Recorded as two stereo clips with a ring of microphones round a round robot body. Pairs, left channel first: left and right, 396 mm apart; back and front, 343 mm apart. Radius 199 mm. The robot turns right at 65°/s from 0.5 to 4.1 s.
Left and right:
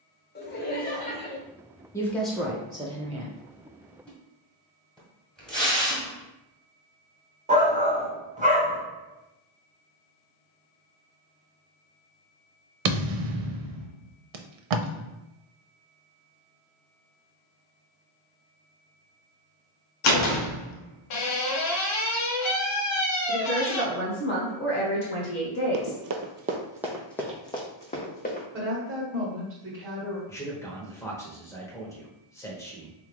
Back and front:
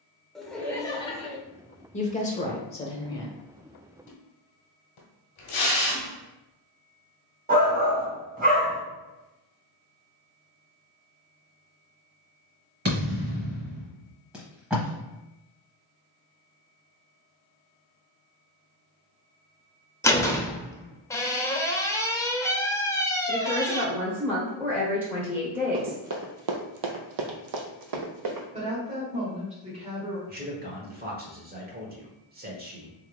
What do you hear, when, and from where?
0.3 s laughter: 95° left, 1.0 m; by 1.4 s 150° left, 1.0 m
1.9 s a woman speaking: 160° left, 0.8 m; by 3.3 s 110° right, 0.8 m
4.1 s a splash: 175° left, 1.4 m; by 6.2 s straight behind, 1.4 m
7.5 s a shout: 40° right, 1.0 m
12.8 s a thud: 65° right, 0.6 m
14.3 s tape being pulled: 85° right, 0.7 m
20.0 s a door slam: 100° left, 0.6 m
23.3 s a woman speaking: 80° left, 1.2 m
25.7 s running footsteps: 75° right, 0.5 m; by 28.4 s 20° left, 1.5 m
28.5 s a woman speaking: 55° right, 1.4 m
30.3 s a man speaking: 15° left, 1.0 m